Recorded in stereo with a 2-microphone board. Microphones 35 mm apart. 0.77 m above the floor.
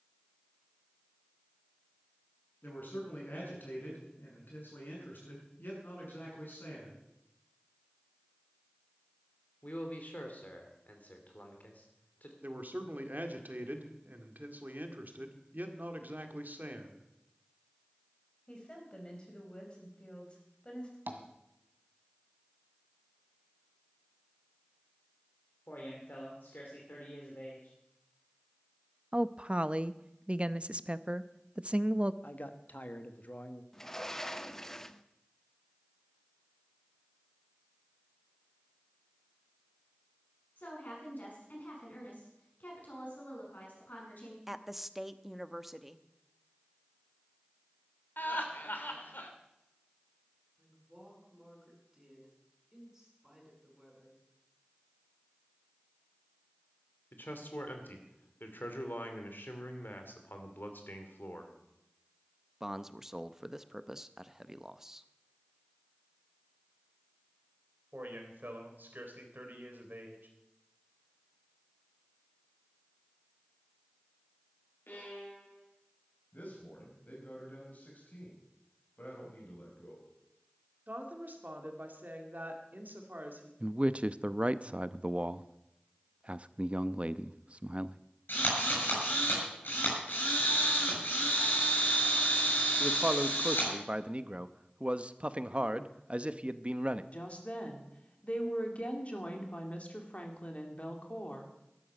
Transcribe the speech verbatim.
They were certainly agitated and intensely interested, yet not exactly sad. "We will be sure, sir," answered Telemachus, "to They were certainly agitated and intensely interested, yet not exactly sad. He sent them into the woods and fields, but instead Oh, Polly, began Missus Pepper, but singing woke I got tired of the drawing. At the state university. And walk Margaret did, in spite of the weather. The chests were empty, their treasure lying in a shimmering mass upon the blood-stained floor. Bonds were sold for this purpose at a heavy loss. Poor young fellow, scarcely thirty years of age. This morning, they've got her down to sixteen, but I don't mean to let go. Jonathan responded by saying that, insofar as he And which is the right side of the wall? Asked the young lady, smiling. He was followed closely by the negro, who was puffing hard, as if he had been running. Just then, they were again joined by Mister Franklin and Belcour.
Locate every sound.
2.6 s a man speaking: 70° left (ahead or behind), 7 m
9.6 s a man speaking: 50° left (ahead or behind), 3 m
12.4 s a man speaking: 60° right (ahead or behind), 1.9 m
18.5 s a woman speaking: 30° left (ahead or behind), 4.5 m
21.1 s tapping: 75° right (ahead or behind), 1.8 m
25.7 s a man speaking: 65° left (ahead or behind), 2.5 m
29.1 s a woman speaking: 35° right (ahead or behind), 0.5 m
32.2 s a man speaking: 50° left (ahead or behind), 1.2 m
33.7 s a sliding door: 10° left (ahead or behind), 0.6 m
40.6 s a woman speaking: 60° left (ahead or behind), 6.5 m
44.5 s a woman speaking: 10° right (ahead or behind), 0.8 m
48.2 s laughter: 70° left (ahead or behind), 3 m
50.6 s a woman speaking: 10° right (ahead or behind), 8 m
57.1 s a man speaking: 70° left (ahead or behind), 2.5 m
62.6 s a man speaking: 15° right (ahead or behind), 0.6 m
67.9 s a man speaking: 70° right (ahead or behind), 3 m
74.9 s a violin: 75° left (ahead or behind), 5.5 m
76.3 s a man speaking: 50° left (ahead or behind), 4.5 m
80.9 s a woman speaking: 65° right (ahead or behind), 2.5 m
83.6 s a man speaking: 40° right (ahead or behind), 0.5 m
88.3 s a drill: 85° left, 8 m
92.8 s a man speaking: 40° right (ahead or behind), 0.7 m
97.1 s a woman speaking: 40° left (ahead or behind), 2.5 m